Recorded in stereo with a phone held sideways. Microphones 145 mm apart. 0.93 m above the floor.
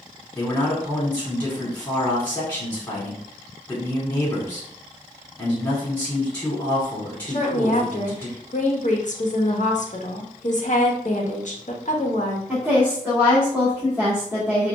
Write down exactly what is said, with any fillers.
They were not opponents from different far-off sections fighting, but near neighbors, and nothing seemed too awful or too Shortly after, Green Breeks was in the hospital, his head bandaged, but otherwise... At this, the wives both confessed that they had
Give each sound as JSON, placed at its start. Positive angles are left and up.
{"t": 0.3, "sound": "a man speaking", "side_deg": 10, "distance_m": 2.0}
{"t": 7.3, "sound": "a woman speaking", "side_deg": 60, "distance_m": 0.9}
{"t": 12.5, "sound": "a woman speaking", "side_deg": -10, "distance_m": 1.8}